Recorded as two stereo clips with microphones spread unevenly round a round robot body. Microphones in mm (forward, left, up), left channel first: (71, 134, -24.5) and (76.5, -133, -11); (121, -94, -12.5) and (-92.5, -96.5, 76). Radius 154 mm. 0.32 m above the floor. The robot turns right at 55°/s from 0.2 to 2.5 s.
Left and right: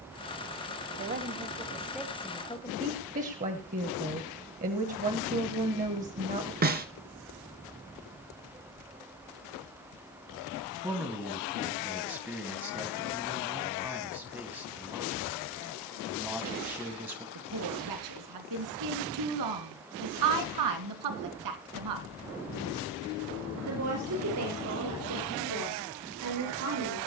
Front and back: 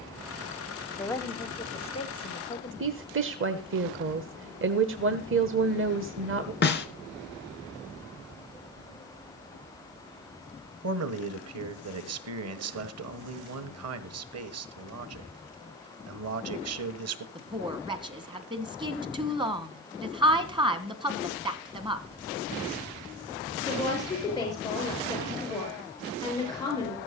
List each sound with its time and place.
1.0 s a woman speaking: 55° right, 1.6 m; by 2.7 s 30° left, 1.6 m
2.8 s a woman speaking: 145° right, 1.2 m
6.6 s a snare drum: 35° right, 2 m
10.8 s a man speaking: 170° right, 1.9 m
17.4 s a woman speaking: 105° right, 3 m
23.7 s a woman speaking: 65° right, 6 m